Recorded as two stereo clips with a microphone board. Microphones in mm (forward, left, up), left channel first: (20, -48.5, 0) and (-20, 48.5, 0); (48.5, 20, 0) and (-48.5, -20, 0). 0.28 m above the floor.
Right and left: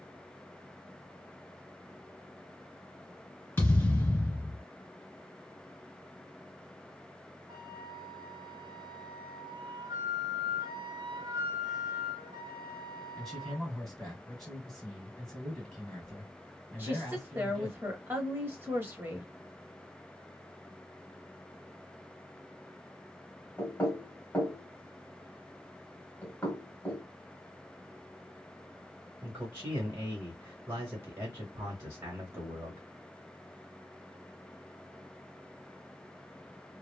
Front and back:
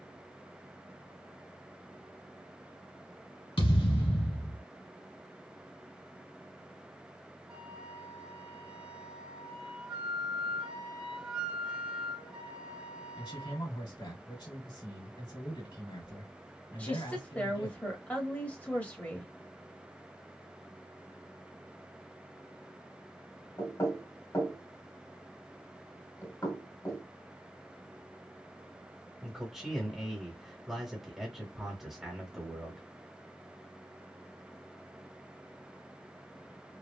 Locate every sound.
3.6 s a thud: straight ahead, 1.9 m
7.5 s a flute: 125° left, 1.1 m
13.2 s a man speaking: 15° left, 1.9 m
16.8 s a woman speaking: 75° left, 0.9 m
23.6 s knocking: 5° right, 1.3 m
29.2 s a man speaking: 120° left, 1.1 m